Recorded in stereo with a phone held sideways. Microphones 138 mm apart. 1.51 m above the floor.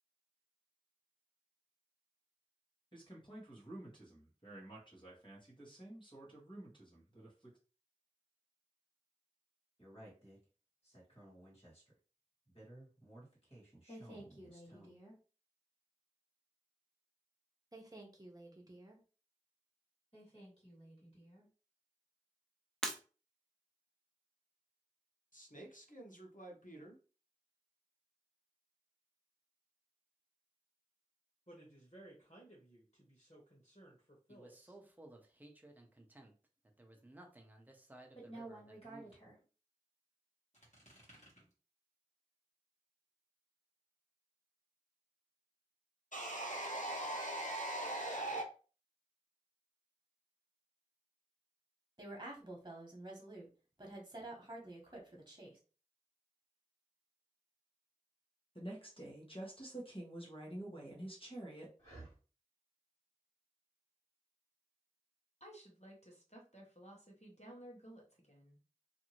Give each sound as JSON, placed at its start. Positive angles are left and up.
{"t": 2.9, "sound": "a man speaking", "side_deg": 35, "distance_m": 1.3}
{"t": 9.8, "sound": "a man speaking", "side_deg": 45, "distance_m": 2.0}
{"t": 13.9, "sound": "a woman speaking", "side_deg": 55, "distance_m": 1.4}
{"t": 17.7, "sound": "a woman speaking", "side_deg": -30, "distance_m": 0.8}
{"t": 20.1, "sound": "a woman speaking", "side_deg": 45, "distance_m": 2.0}
{"t": 22.8, "sound": "breaking glass", "side_deg": 5, "distance_m": 0.6}
{"t": 25.3, "sound": "a man speaking", "side_deg": 75, "distance_m": 0.8}
{"t": 31.5, "sound": "a woman speaking", "side_deg": 55, "distance_m": 0.8}
{"t": 34.3, "sound": "a man speaking", "side_deg": -15, "distance_m": 0.7}
{"t": 38.1, "sound": "a woman speaking", "side_deg": 45, "distance_m": 1.9}
{"t": 40.5, "sound": "a squeak", "side_deg": 60, "distance_m": 1.2}
{"t": 46.1, "sound": "sawing", "side_deg": 70, "distance_m": 0.7}
{"t": 52.0, "sound": "a woman speaking", "side_deg": -35, "distance_m": 0.8}
{"t": 58.5, "sound": "a woman speaking", "side_deg": 40, "distance_m": 1.0}
{"t": 61.8, "sound": "breathing", "side_deg": 30, "distance_m": 2.0}
{"t": 65.4, "sound": "a woman speaking", "side_deg": 55, "distance_m": 1.0}